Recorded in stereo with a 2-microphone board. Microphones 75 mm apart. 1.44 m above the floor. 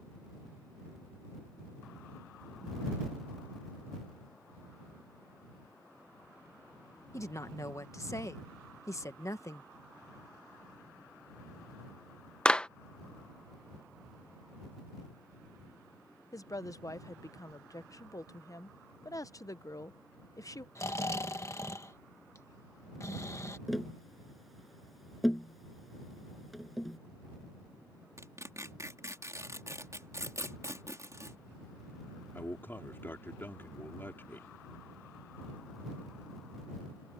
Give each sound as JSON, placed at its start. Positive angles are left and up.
{"t": 7.1, "sound": "a woman speaking", "side_deg": 40}
{"t": 12.4, "sound": "a clap", "side_deg": 15}
{"t": 16.3, "sound": "a woman speaking", "side_deg": 45}
{"t": 20.8, "sound": "snoring", "side_deg": 40}
{"t": 23.7, "sound": "tapping", "side_deg": 0}
{"t": 28.2, "sound": "tearing paper", "side_deg": -45}
{"t": 32.3, "sound": "a man speaking", "side_deg": 30}